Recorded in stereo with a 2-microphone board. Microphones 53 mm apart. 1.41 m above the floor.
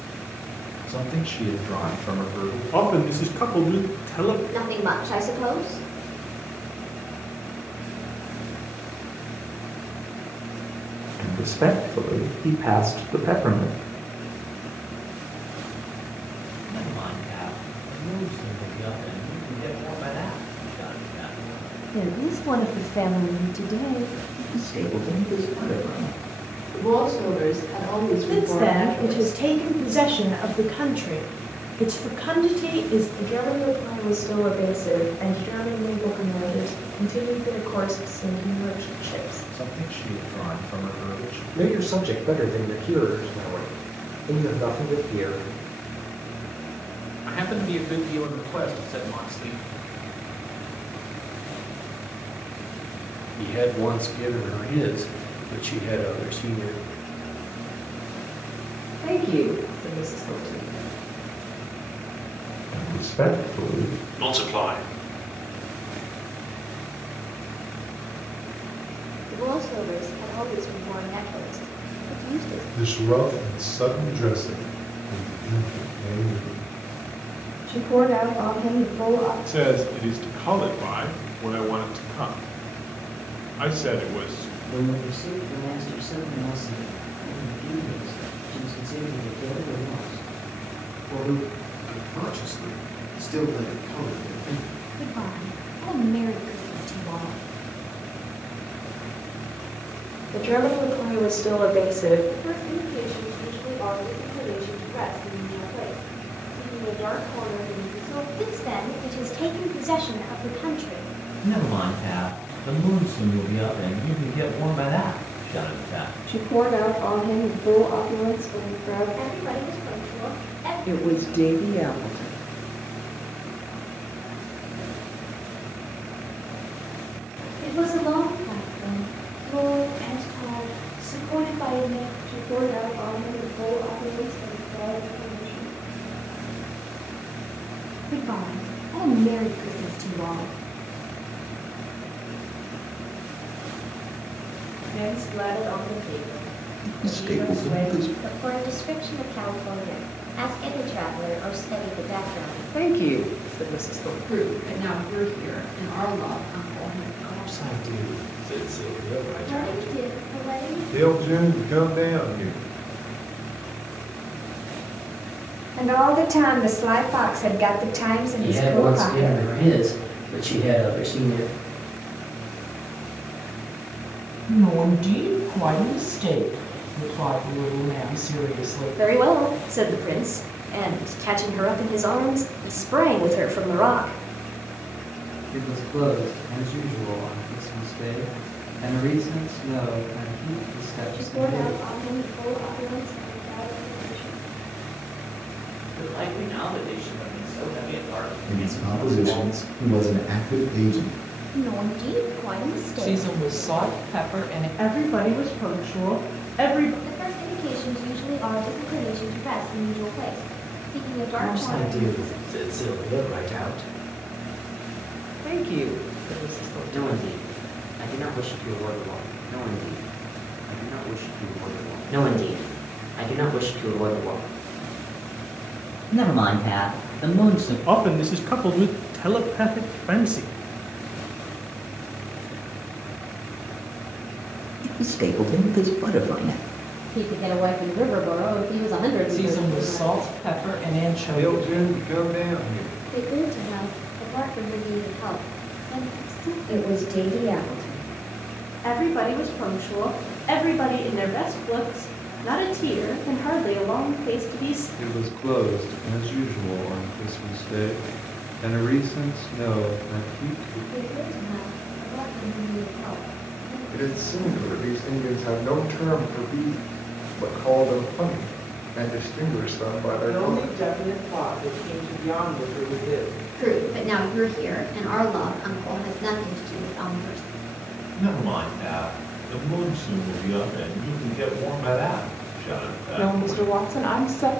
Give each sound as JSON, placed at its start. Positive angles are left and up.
{"t": 0.9, "sound": "a man speaking", "side_deg": 30, "distance_m": 1.0}
{"t": 2.7, "sound": "a man speaking", "side_deg": 40, "distance_m": 0.8}
{"t": 4.5, "sound": "a woman speaking", "side_deg": -60, "distance_m": 1.0}
{"t": 11.2, "sound": "a man speaking", "side_deg": -50, "distance_m": 0.8}
{"t": 16.7, "sound": "a man speaking", "side_deg": 35, "distance_m": 1.1}
{"t": 21.9, "sound": "a woman speaking", "side_deg": 75, "distance_m": 0.5}
{"t": 24.4, "sound": "a man speaking", "side_deg": 0, "distance_m": 1.2}
{"t": 26.7, "sound": "a woman speaking", "side_deg": 35, "distance_m": 1.1}
{"t": 28.3, "sound": "a woman speaking", "side_deg": -25, "distance_m": 0.6}
{"t": 33.2, "sound": "a woman speaking", "side_deg": 55, "distance_m": 1.2}
{"t": 39.5, "sound": "a man speaking", "side_deg": 30, "distance_m": 1.1}
{"t": 41.5, "sound": "a man speaking", "side_deg": -75, "distance_m": 0.7}
{"t": 47.3, "sound": "a man speaking", "side_deg": 20, "distance_m": 1.0}
{"t": 53.4, "sound": "a man speaking", "side_deg": 25, "distance_m": 0.7}
{"t": 59.0, "sound": "a woman speaking", "side_deg": -5, "distance_m": 0.8}
{"t": 62.7, "sound": "a man speaking", "side_deg": 45, "distance_m": 1.2}
{"t": 64.2, "sound": "a man speaking", "side_deg": -5, "distance_m": 1.7}
{"t": 69.3, "sound": "a woman speaking", "side_deg": -70, "distance_m": 0.6}
{"t": 72.8, "sound": "a man speaking", "side_deg": -20, "distance_m": 1.2}
{"t": 77.7, "sound": "a woman speaking", "side_deg": -50, "distance_m": 1.4}
{"t": 79.5, "sound": "a man speaking", "side_deg": -20, "distance_m": 0.6}
{"t": 84.7, "sound": "a man speaking", "side_deg": -35, "distance_m": 1.7}
{"t": 91.1, "sound": "a man speaking", "side_deg": -20, "distance_m": 1.9}
{"t": 95.0, "sound": "a woman speaking", "side_deg": 5, "distance_m": 0.8}
{"t": 100.3, "sound": "a woman speaking", "side_deg": 15, "distance_m": 1.2}
{"t": 102.3, "sound": "a woman speaking", "side_deg": 35, "distance_m": 0.9}
{"t": 108.4, "sound": "a woman speaking", "side_deg": -15, "distance_m": 1.1}
{"t": 111.4, "sound": "a man speaking", "side_deg": 45, "distance_m": 1.3}
{"t": 116.3, "sound": "a woman speaking", "side_deg": 45, "distance_m": 0.8}
{"t": 119.2, "sound": "a woman speaking", "side_deg": -25, "distance_m": 1.9}
{"t": 120.9, "sound": "a woman speaking", "side_deg": 40, "distance_m": 0.6}
{"t": 127.6, "sound": "a woman speaking", "side_deg": 0, "distance_m": 2.0}
{"t": 132.3, "sound": "a woman speaking", "side_deg": -35, "distance_m": 1.5}
{"t": 138.1, "sound": "a woman speaking", "side_deg": -60, "distance_m": 0.6}
{"t": 144.8, "sound": "a woman speaking", "side_deg": 25, "distance_m": 1.2}
{"t": 146.8, "sound": "a man speaking", "side_deg": 0, "distance_m": 0.7}
{"t": 148.2, "sound": "a woman speaking", "side_deg": -20, "distance_m": 1.3}
{"t": 152.7, "sound": "a woman speaking", "side_deg": 50, "distance_m": 0.6}
{"t": 154.3, "sound": "a woman speaking", "side_deg": -15, "distance_m": 2.0}
{"t": 157.2, "sound": "a man speaking", "side_deg": 5, "distance_m": 1.5}
{"t": 159.5, "sound": "a woman speaking", "side_deg": -15, "distance_m": 2.0}
{"t": 160.9, "sound": "a man speaking", "side_deg": -55, "distance_m": 0.8}
{"t": 165.8, "sound": "a woman speaking", "side_deg": -80, "distance_m": 1.0}
{"t": 168.4, "sound": "a man speaking", "side_deg": -5, "distance_m": 1.0}
{"t": 174.5, "sound": "a woman speaking", "side_deg": -25, "distance_m": 1.4}
{"t": 179.0, "sound": "a woman speaking", "side_deg": -55, "distance_m": 0.8}
{"t": 185.5, "sound": "a man speaking", "side_deg": -45, "distance_m": 1.6}
{"t": 191.1, "sound": "a woman speaking", "side_deg": 20, "distance_m": 1.2}
{"t": 196.0, "sound": "a man speaking", "side_deg": -35, "distance_m": 1.0}
{"t": 198.5, "sound": "a man speaking", "side_deg": -60, "distance_m": 0.9}
{"t": 201.5, "sound": "a woman speaking", "side_deg": -20, "distance_m": 0.7}
{"t": 203.0, "sound": "a woman speaking", "side_deg": -10, "distance_m": 0.7}
{"t": 204.8, "sound": "a woman speaking", "side_deg": 5, "distance_m": 0.6}
{"t": 207.1, "sound": "a woman speaking", "side_deg": 20, "distance_m": 1.5}
{"t": 211.3, "sound": "a man speaking", "side_deg": 5, "distance_m": 1.6}
{"t": 215.4, "sound": "a woman speaking", "side_deg": -30, "distance_m": 0.6}
{"t": 216.9, "sound": "a man speaking", "side_deg": 10, "distance_m": 1.7}
{"t": 219.5, "sound": "a man speaking", "side_deg": -55, "distance_m": 0.6}
{"t": 222.1, "sound": "a man speaking", "side_deg": -40, "distance_m": 1.2}
{"t": 226.1, "sound": "a man speaking", "side_deg": 60, "distance_m": 0.9}
{"t": 227.9, "sound": "a man speaking", "side_deg": -20, "distance_m": 0.5}
{"t": 234.8, "sound": "a man speaking", "side_deg": -45, "distance_m": 0.6}
{"t": 237.2, "sound": "a woman speaking", "side_deg": -65, "distance_m": 0.5}
{"t": 239.3, "sound": "a woman speaking", "side_deg": 10, "distance_m": 0.8}
{"t": 241.3, "sound": "a man speaking", "side_deg": -35, "distance_m": 0.9}
{"t": 243.1, "sound": "a woman speaking", "side_deg": 50, "distance_m": 0.7}
{"t": 246.7, "sound": "a woman speaking", "side_deg": -15, "distance_m": 1.8}
{"t": 248.8, "sound": "a woman speaking", "side_deg": 50, "distance_m": 0.7}
{"t": 255.0, "sound": "a man speaking", "side_deg": 25, "distance_m": 0.7}
{"t": 260.9, "sound": "a woman speaking", "side_deg": -30, "distance_m": 2.0}
{"t": 263.9, "sound": "a man speaking", "side_deg": 35, "distance_m": 1.0}
{"t": 270.2, "sound": "a woman speaking", "side_deg": -5, "distance_m": 2.5}
{"t": 273.6, "sound": "a woman speaking", "side_deg": -5, "distance_m": 1.7}
{"t": 278.1, "sound": "a man speaking", "side_deg": -5, "distance_m": 1.9}
{"t": 283.2, "sound": "a woman speaking", "side_deg": 55, "distance_m": 0.8}